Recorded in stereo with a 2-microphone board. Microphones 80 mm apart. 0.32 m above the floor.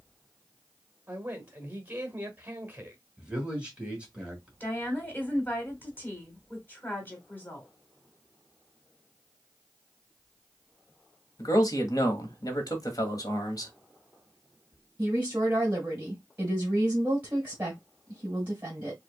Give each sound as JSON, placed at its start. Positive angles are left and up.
{"t": 1.1, "sound": "a man speaking", "side_deg": -20, "distance_m": 1.2}
{"t": 3.2, "sound": "a man speaking", "side_deg": -15, "distance_m": 2.5}
{"t": 4.6, "sound": "a woman speaking", "side_deg": 25, "distance_m": 1.9}
{"t": 11.4, "sound": "a man speaking", "side_deg": 50, "distance_m": 1.3}
{"t": 15.0, "sound": "a woman speaking", "side_deg": -25, "distance_m": 1.9}